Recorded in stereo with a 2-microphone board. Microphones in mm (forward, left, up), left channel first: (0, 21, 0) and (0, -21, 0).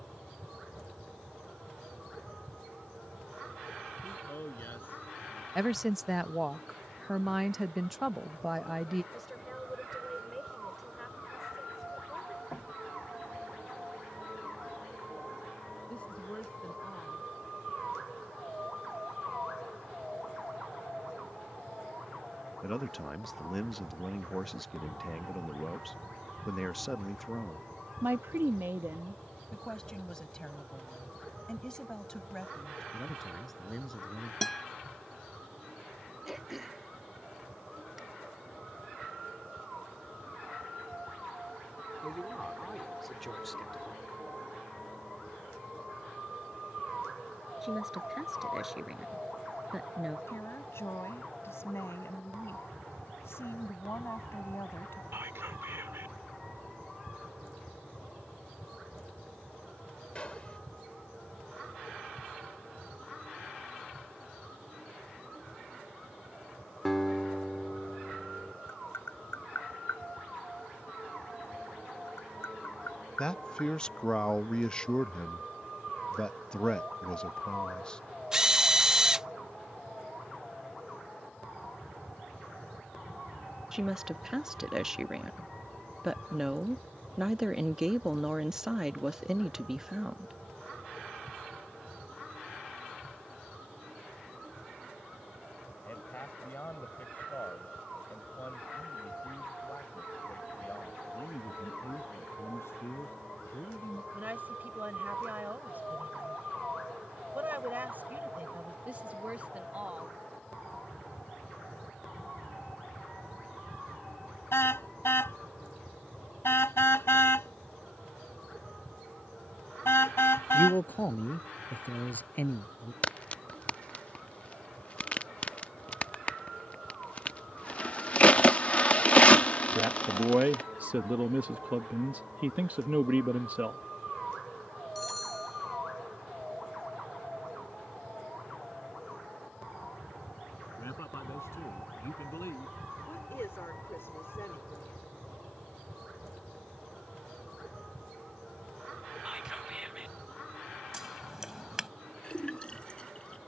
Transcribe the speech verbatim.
Oh, yes. Ever since that walk, her mind had been troubled by ideas. Mister Bell would have delayed making it till half past six for good. This is worse than odd. At other times, the limbs of the running horses get entangled in the ropes when they are suddenly thrown. My pretty maiden. The question was a terrible one, and Isabel took refuge. At other times, the limbs of the running Oh, you are, are you? Said George skeptically. She must have passed it as she ran, but no terror, joy, dismay, and relief seemed one after the other to... I can't hear me. That fierce growl reassured him. That threat was a promise. She must have passed it as she ran, but no, neither in gable nor in side was any to be found. I had passed beyond the fixed stars and plunged into the huge blackness which beyond. Only with an oath he comes forth, holding... When I see people unhappy, I always pity them. What I would ask you to think of is this is worse than all. You will call me if there is any... Drat the boy, said little Missus Clubpins. He thinks of nobody but himself. Grandpapa does too, you can believe. What is our Christmas anyway? I can't hear me.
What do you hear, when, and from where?
4.0 s a man speaking: 55° left (ahead or behind)
5.5 s a woman speaking: 5° right (ahead or behind)
9.1 s a woman speaking: centre (ahead or behind)
12.5 s knocking: 45° left (ahead or behind)
15.9 s a woman speaking: 30° left (ahead or behind)
22.6 s a man speaking: 5° left (ahead or behind)
28.0 s a woman speaking: 55° right (ahead or behind)
29.5 s a woman speaking: 15° left (ahead or behind)
32.9 s a man speaking: 5° left (ahead or behind)
34.4 s a guitar: 5° left (ahead or behind)
36.3 s throat clearing: 5° right (ahead or behind)
42.0 s a woman speaking: 5° left (ahead or behind)
47.6 s a woman speaking: 10° right (ahead or behind)
50.3 s a woman speaking: 75° left (ahead or behind)
55.1 s whispering: 75° right (ahead or behind)
60.1 s a gunshot: 30° left (ahead or behind)
66.8 s a guitar: centre (ahead or behind)
68.7 s tapping: 80° left
73.2 s a man speaking: 20° left (ahead or behind)
78.3 s a drill: 15° right (ahead or behind)
83.7 s a woman speaking: 10° right (ahead or behind)
95.8 s a man speaking: 45° left (ahead or behind)
101.0 s a man speaking: 70° left (ahead or behind)
104.1 s a woman speaking: 45° right (ahead or behind)
108.8 s a woman speaking: 30° right (ahead or behind)
114.5 s a car horn: 70° left (ahead or behind)
120.5 s a man speaking: 40° left (ahead or behind)
123.0 s a crack: 35° left (ahead or behind)
129.8 s a man speaking: 40° right (ahead or behind)
134.9 s a bell: 5° left (ahead or behind)
140.7 s a man speaking: 80° left
143.1 s a woman speaking: 70° left (ahead or behind)
149.2 s whispering: 20° right (ahead or behind)
150.9 s scissors: 10° right (ahead or behind)
152.2 s a splash: 20° left (ahead or behind)